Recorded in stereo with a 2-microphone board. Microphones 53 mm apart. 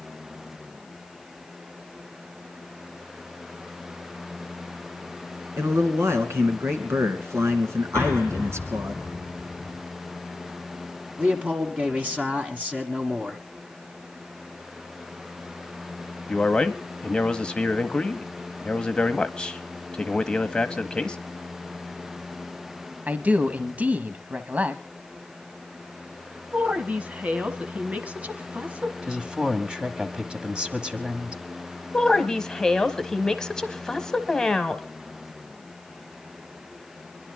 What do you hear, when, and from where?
5.6 s a man speaking: 65° right (ahead or behind), 3 m
8.0 s an explosion: 30° left (ahead or behind), 7 m
11.2 s a man speaking: 30° right (ahead or behind), 1.8 m
16.3 s a man speaking: 20° left (ahead or behind), 1.0 m
23.1 s a man speaking: 30° right (ahead or behind), 1.2 m
26.5 s a woman speaking: 30° right (ahead or behind), 1.5 m
29.0 s a woman speaking: 15° right (ahead or behind), 1.6 m
31.9 s a woman speaking: 10° left (ahead or behind), 1.4 m